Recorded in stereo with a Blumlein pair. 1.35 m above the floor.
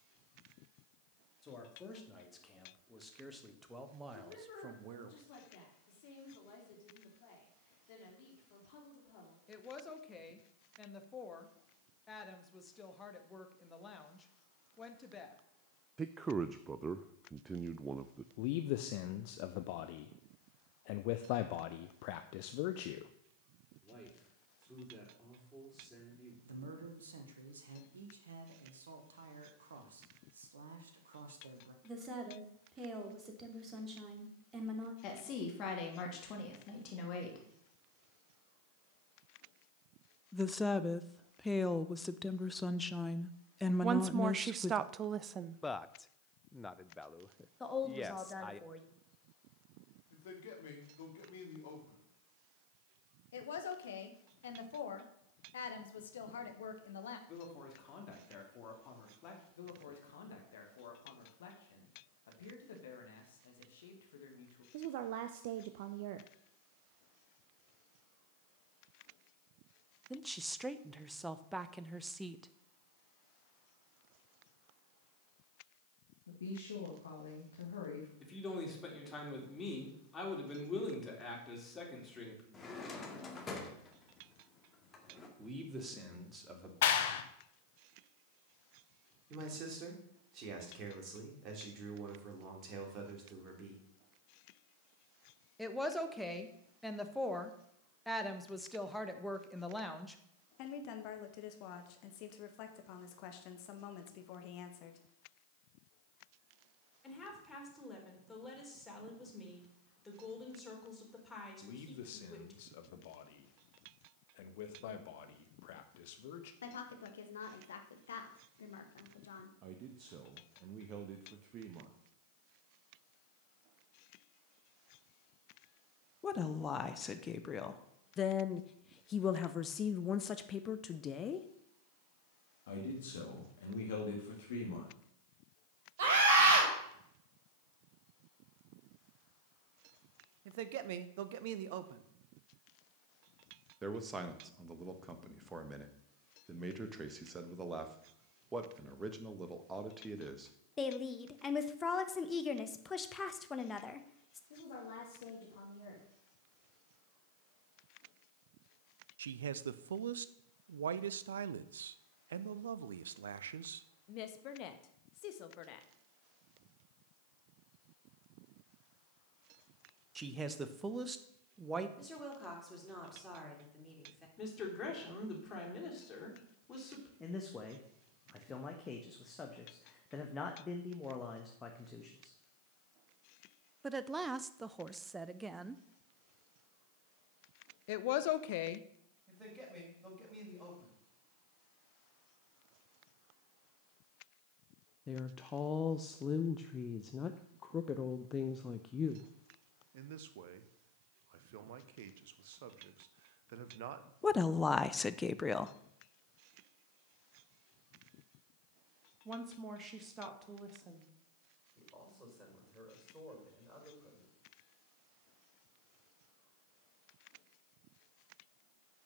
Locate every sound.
1.4 s a man speaking: 15° left, 3 m; by 5.1 s 55° right, 1.0 m
4.1 s a woman speaking: 50° left, 3.5 m
9.5 s a woman speaking: 15° left, 1.6 m
16.0 s a man speaking: 15° right, 0.5 m
18.4 s a man speaking: 45° left, 0.6 m
23.8 s a man speaking: 5° right, 5 m
26.4 s a man speaking: 65° right, 1.4 m
31.8 s a woman speaking: 20° right, 2.5 m
35.0 s a woman speaking: 35° left, 3 m
40.3 s a woman speaking: 5° left, 0.7 m
43.8 s a woman speaking: 25° right, 0.6 m
45.6 s a man speaking: 10° left, 0.6 m
47.6 s a woman speaking: 10° left, 1.7 m
50.1 s a man speaking: 55° left, 2.5 m
53.3 s a woman speaking: 65° left, 1.4 m
57.3 s a man speaking: 40° left, 2.5 m
59.5 s a man speaking: 60° left, 1.8 m
64.7 s a woman speaking: 50° right, 0.6 m
70.1 s a woman speaking: 5° right, 0.8 m
76.3 s a woman speaking: 70° left, 1.8 m
78.2 s a man speaking: 15° left, 3.5 m
82.5 s a drawer: 20° left, 2 m
85.4 s a man speaking: 15° right, 2.5 m
86.8 s a clap: 55° left, 1.1 m
89.3 s a man speaking: 35° right, 3 m
95.6 s a woman speaking: straight ahead, 1.3 m
100.6 s a woman speaking: 45° left, 1.7 m
107.0 s a woman speaking: 10° left, 3.5 m
111.6 s a man speaking: 50° left, 1.4 m
116.6 s a woman speaking: 65° left, 1.5 m
119.6 s a man speaking: 35° right, 1.1 m
126.2 s a woman speaking: 20° left, 0.9 m
128.2 s a woman speaking: 25° left, 0.7 m
132.7 s a man speaking: 60° left, 1.8 m
136.0 s a scream: 55° right, 4.5 m
140.4 s a man speaking: 50° right, 0.9 m
143.8 s a man speaking: 15° right, 1.4 m
150.8 s a woman speaking: 15° left, 1.1 m
154.5 s a woman speaking: 55° left, 2.5 m
159.2 s a man speaking: 65° right, 0.5 m
164.1 s a woman speaking: 40° left, 1.1 m
170.2 s a man speaking: 15° right, 1.1 m
172.0 s a woman speaking: straight ahead, 4 m
174.4 s a woman speaking: 30° left, 3.5 m
177.2 s a man speaking: 15° left, 1.4 m
183.8 s a woman speaking: 10° right, 0.6 m
187.9 s a woman speaking: 50° left, 0.8 m
189.3 s a man speaking: 10° right, 5 m
195.1 s a woman speaking: 20° left, 0.7 m
199.9 s a man speaking: 55° right, 0.9 m
204.2 s a woman speaking: 10° left, 0.6 m
209.2 s a woman speaking: 20° right, 1.5 m
211.8 s a man speaking: 10° right, 5 m